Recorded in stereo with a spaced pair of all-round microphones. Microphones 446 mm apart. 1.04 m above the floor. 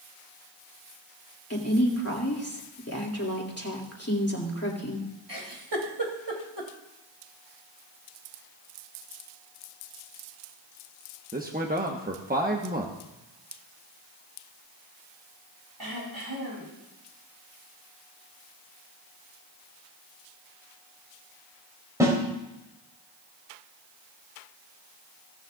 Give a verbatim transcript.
At any price, the actor-like chap keens on croaking. This went on for five months.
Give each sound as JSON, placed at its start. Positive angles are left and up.
{"t": 1.5, "sound": "a woman speaking", "side_deg": 30, "distance_m": 2.5}
{"t": 5.3, "sound": "a giggle", "side_deg": -60, "distance_m": 2.0}
{"t": 11.3, "sound": "a man speaking", "side_deg": -20, "distance_m": 1.1}
{"t": 15.8, "sound": "throat clearing", "side_deg": -50, "distance_m": 6.5}
{"t": 22.0, "sound": "a snare drum", "side_deg": -5, "distance_m": 3.5}